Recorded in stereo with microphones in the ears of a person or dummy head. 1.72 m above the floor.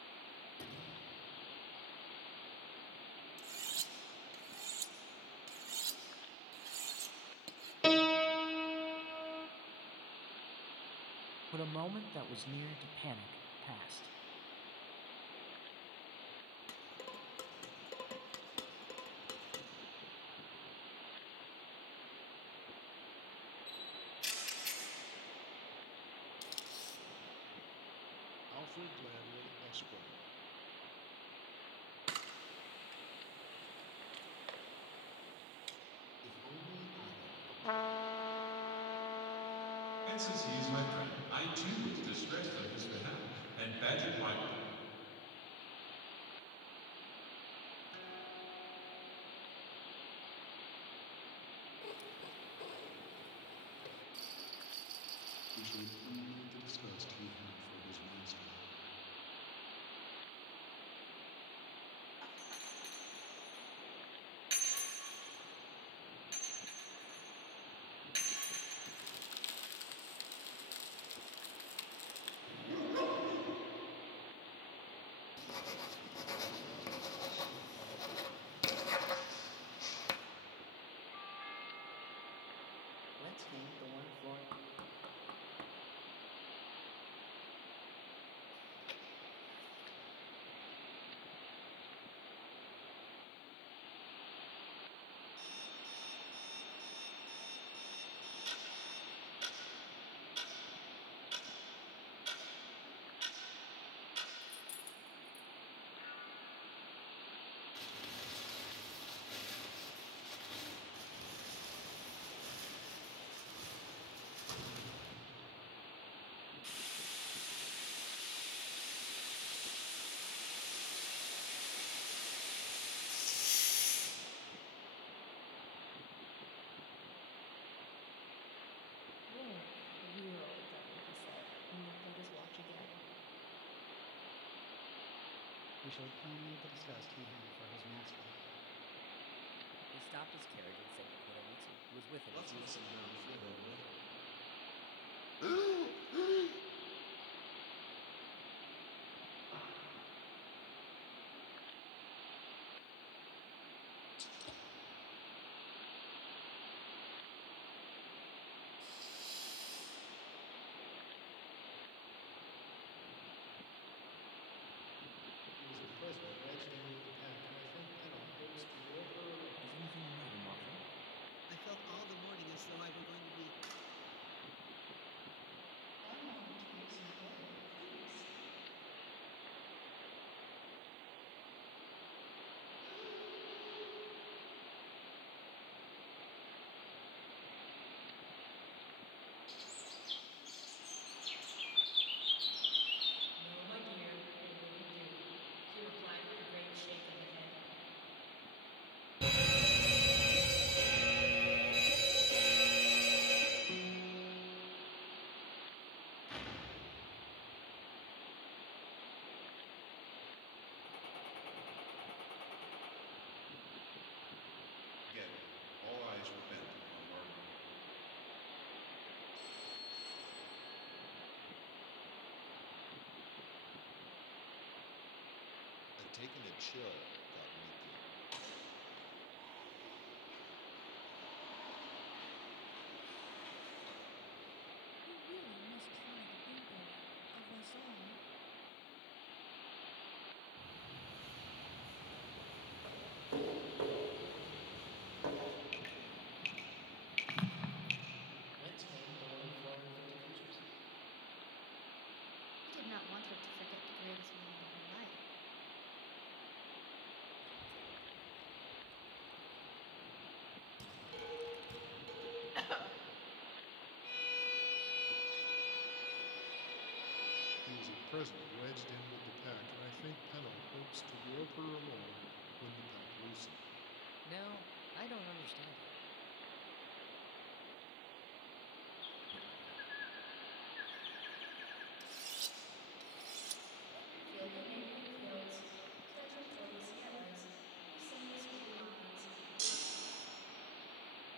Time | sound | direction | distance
0.6 | a sliding door | 15° left (ahead or behind) | 5.5 m
3.4 | cutlery clinking | 20° right (ahead or behind) | 0.9 m
7.8 | a piano | 5° left (ahead or behind) | 0.7 m
11.5 | a man speaking | 25° right (ahead or behind) | 0.6 m
16.7 | dishes clattering | 20° left (ahead or behind) | 1.1 m
23.7 | a camera shutter | centre (ahead or behind) | 7.5 m
26.4 | tape being pulled | 25° left (ahead or behind) | 1.7 m
28.5 | a man speaking | 35° right (ahead or behind) | 1.4 m
32.1 | a camera shutter | 25° right (ahead or behind) | 0.7 m
36.2 | a man speaking | 15° right (ahead or behind) | 4.5 m
37.6 | a trumpet | 20° left (ahead or behind) | 0.6 m
40.1 | a man speaking | 70° right (ahead or behind) | 9 m
47.9 | a guitar | 55° right (ahead or behind) | 7 m
51.8 | a cat meowing | 55° left (ahead or behind) | 3 m
54.1 | a bell | 35° right (ahead or behind) | 0.7 m
55.5 | a man speaking | 65° left (ahead or behind) | 3 m
62.2 | a doorbell | 25° right (ahead or behind) | 5 m
68.8 | a crack | 20° left (ahead or behind) | 1.4 m
72.5 | a dog barking | 75° right (ahead or behind) | 6 m
75.4 | writing | 20° left (ahead or behind) | 1.0 m
81.1 | a doorbell | 5° right (ahead or behind) | 5 m
83.2 | a man speaking | 30° right (ahead or behind) | 2.5 m
84.5 | knocking | 40° right (ahead or behind) | 1.0 m
88.5 | chewing | 30° left (ahead or behind) | 1.9 m
95.4 | an alarm clock | 55° right (ahead or behind) | 5 m
98.5 | ticking | 35° right (ahead or behind) | 3 m
104.4 | keys jangling | 70° left (ahead or behind) | 2.5 m
106.0 | a bell | 30° left (ahead or behind) | 1.0 m
107.8 | crumpling | 5° left (ahead or behind) | 4.5 m
110.9 | crumpling | 85° right | 7.5 m
116.6 | frying | 5° right (ahead or behind) | 5 m
123.1 | a hiss | 45° left (ahead or behind) | 1.0 m
129.3 | a woman speaking | 25° left (ahead or behind) | 2 m
135.8 | a man speaking | 5° right (ahead or behind) | 1.0 m
139.9 | a man speaking | 35° right (ahead or behind) | 0.6 m
142.3 | a man speaking | 70° right (ahead or behind) | 3.5 m
145.4 | breathing | 65° left (ahead or behind) | 0.6 m
149.5 | a piano | 35° right (ahead or behind) | 9.5 m
154.2 | a gunshot | 25° left (ahead or behind) | 1.3 m
158.8 | a hiss | 25° right (ahead or behind) | 4 m
165.6 | a man speaking | 50° left (ahead or behind) | 3.5 m
169.6 | a man speaking | 25° right (ahead or behind) | 1.2 m
171.5 | a man speaking | 70° left (ahead or behind) | 1.4 m
173.6 | a camera shutter | 70° right (ahead or behind) | 2.5 m
176.0 | a woman speaking | 30° right (ahead or behind) | 9 m
182.8 | breathing | 5° right (ahead or behind) | 9.5 m
189.5 | a bird | 5° left (ahead or behind) | 1.3 m
193.4 | a woman speaking | 65° right (ahead or behind) | 6.5 m
199.2 | a fire alarm | 30° right (ahead or behind) | 2 m
203.7 | a guitar | 15° left (ahead or behind) | 3.5 m
206.3 | an explosion | centre (ahead or behind) | 1.8 m
210.8 | a gunshot | 50° left (ahead or behind) | 5 m
215.1 | a man speaking | 55° right (ahead or behind) | 4 m
219.3 | a phone ringing | 50° left (ahead or behind) | 3.5 m
226.0 | a man speaking | 65° left (ahead or behind) | 1.0 m
228.2 | keys jangling | 5° left (ahead or behind) | 7.5 m
235.1 | a woman speaking | 55° left (ahead or behind) | 1.1 m
240.6 | footsteps | 80° right | 9.5 m
245.7 | dripping | 5° left (ahead or behind) | 1.5 m
248.6 | a man speaking | 30° right (ahead or behind) | 6 m
252.7 | a woman speaking | 60° right (ahead or behind) | 1.8 m
257.4 | a child speaking | 10° right (ahead or behind) | 0.9 m
260.8 | dishes clattering | 50° right (ahead or behind) | 7 m
262.6 | a cough | 5° right (ahead or behind) | 1.3 m
264.0 | a violin | 15° left (ahead or behind) | 6 m
267.7 | a man speaking | 70° left (ahead or behind) | 1.5 m
274.2 | a man speaking | 50° left (ahead or behind) | 0.6 m
279.0 | a bird | 75° left (ahead or behind) | 2.5 m
282.0 | cutlery clinking | 40° right (ahead or behind) | 1.8 m
283.9 | a woman speaking | 40° right (ahead or behind) | 8.5 m
289.6 | a chime | 80° right | 5.5 m